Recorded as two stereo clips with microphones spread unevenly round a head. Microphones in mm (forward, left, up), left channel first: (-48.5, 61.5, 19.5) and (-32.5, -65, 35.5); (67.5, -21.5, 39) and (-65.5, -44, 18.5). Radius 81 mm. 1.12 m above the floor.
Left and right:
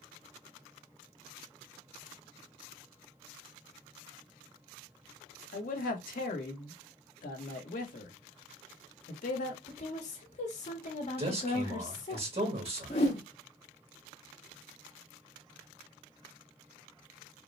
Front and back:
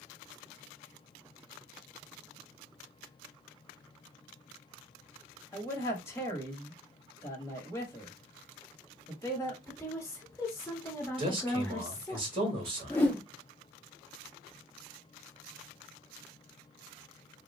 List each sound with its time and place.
5.5 s a man speaking: 85° left, 1.2 m
9.7 s a woman speaking: 90° left, 1.2 m
11.2 s a man speaking: 125° right, 1.9 m
12.9 s a whoosh: 70° left, 0.6 m